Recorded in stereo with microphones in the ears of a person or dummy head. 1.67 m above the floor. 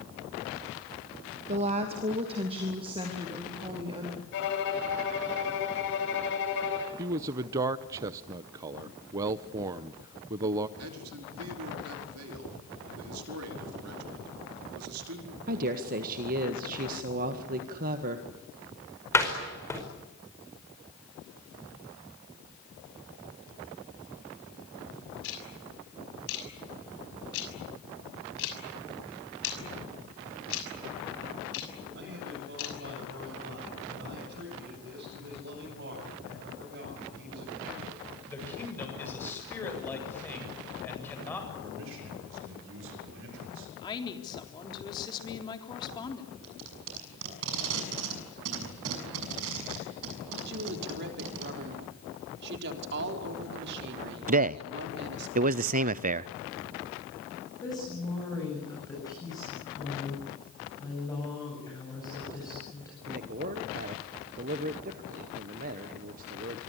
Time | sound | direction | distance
1.5 | a woman speaking | 35° right (ahead or behind) | 1.5 m
4.3 | a violin | 65° left (ahead or behind) | 4.5 m
7.0 | a man speaking | 25° right (ahead or behind) | 0.6 m
10.8 | a man speaking | 90° right | 4.5 m
15.5 | a woman speaking | 50° right (ahead or behind) | 1.6 m
19.1 | a door slam | 15° left (ahead or behind) | 5 m
25.2 | ticking | 70° left (ahead or behind) | 6 m
31.8 | a man speaking | 55° right (ahead or behind) | 8.5 m
38.3 | a man speaking | 10° left (ahead or behind) | 8.5 m
41.6 | a man speaking | 70° right (ahead or behind) | 6.5 m
43.8 | a woman speaking | 20° left (ahead or behind) | 3.5 m
46.4 | tape being pulled | 80° right | 6.5 m
50.5 | a woman speaking | 60° right (ahead or behind) | 4 m
54.3 | a man speaking | 40° right (ahead or behind) | 0.6 m
57.6 | a woman speaking | 20° left (ahead or behind) | 9 m
63.1 | a man speaking | 45° right (ahead or behind) | 1.5 m